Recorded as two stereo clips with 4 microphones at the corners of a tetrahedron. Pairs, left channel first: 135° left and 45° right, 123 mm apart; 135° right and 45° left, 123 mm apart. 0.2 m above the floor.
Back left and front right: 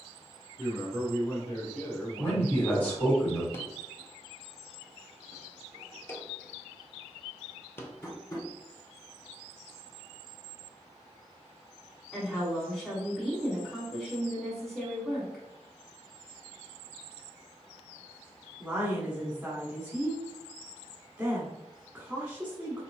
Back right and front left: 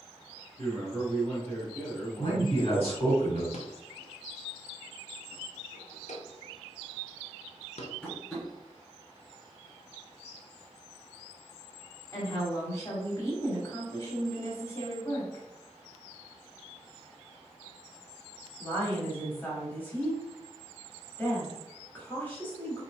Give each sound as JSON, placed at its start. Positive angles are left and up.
{"t": 0.6, "sound": "a man speaking", "azimuth_deg": -160, "distance_m": 1.1}
{"t": 2.2, "sound": "a man speaking", "azimuth_deg": -150, "distance_m": 1.8}
{"t": 3.5, "sound": "a rattle", "azimuth_deg": -155, "distance_m": 0.7}
{"t": 8.0, "sound": "tapping", "azimuth_deg": 155, "distance_m": 1.5}
{"t": 12.1, "sound": "a woman speaking", "azimuth_deg": -140, "distance_m": 1.2}
{"t": 18.6, "sound": "a woman speaking", "azimuth_deg": -95, "distance_m": 1.0}